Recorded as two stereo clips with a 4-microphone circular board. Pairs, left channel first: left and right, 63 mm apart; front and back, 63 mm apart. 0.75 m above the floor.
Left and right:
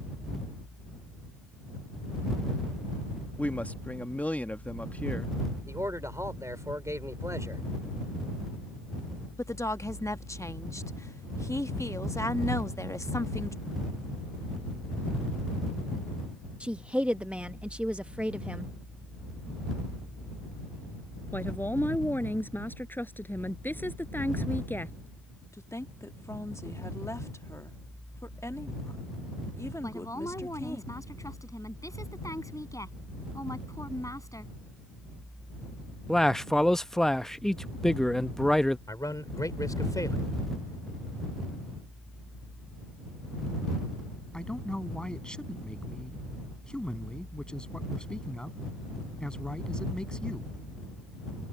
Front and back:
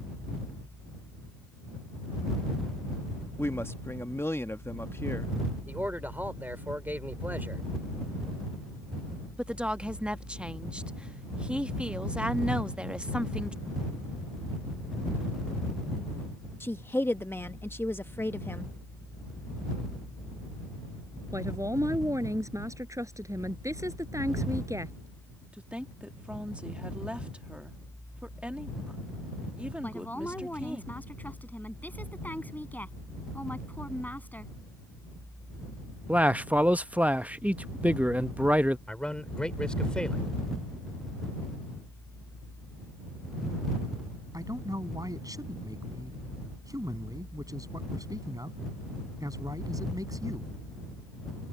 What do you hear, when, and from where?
3.4 s a woman speaking: 30° left
5.7 s a man speaking: 120° right
9.4 s a woman speaking: 110° left
16.6 s a woman speaking: 25° right
21.3 s a woman speaking: 145° left
25.5 s a woman speaking: 110° left
29.8 s a woman speaking: 60° left
36.1 s a man speaking: 160° left
38.9 s a man speaking: 75° left
44.3 s a man speaking: 165° left